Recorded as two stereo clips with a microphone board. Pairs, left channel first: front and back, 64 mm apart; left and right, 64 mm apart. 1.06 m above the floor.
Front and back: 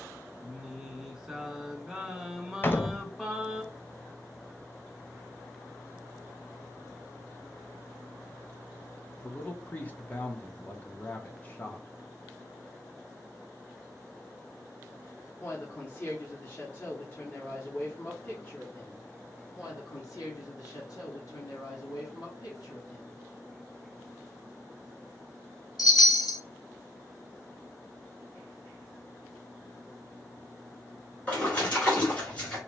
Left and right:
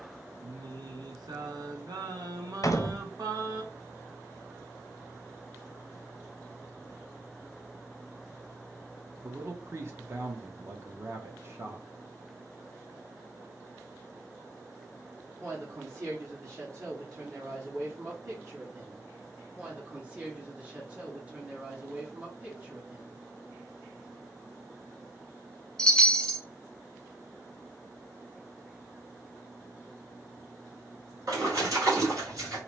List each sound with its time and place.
0.4 s singing: 95° right, 0.7 m
2.6 s a door slam: 60° left, 0.5 m
9.2 s a man speaking: 60° right, 0.9 m
15.4 s a woman speaking: 60° right, 1.4 m
19.6 s a woman speaking: 25° right, 2 m
25.8 s a chime: 10° left, 0.7 m
31.3 s a splash: 65° right, 2.5 m